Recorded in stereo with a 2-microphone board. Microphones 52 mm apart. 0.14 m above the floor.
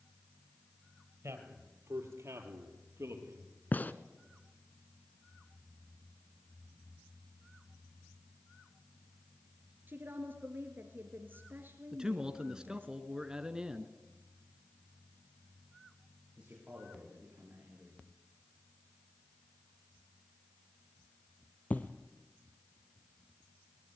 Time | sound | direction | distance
1.2 | a man speaking | 65° right (ahead or behind) | 4 m
3.7 | a gunshot | 40° left (ahead or behind) | 0.9 m
9.9 | a woman speaking | 40° right (ahead or behind) | 2.5 m
11.9 | a man speaking | 15° right (ahead or behind) | 1.6 m
16.4 | a man speaking | 20° right (ahead or behind) | 6 m
21.7 | an explosion | 35° left (ahead or behind) | 1.4 m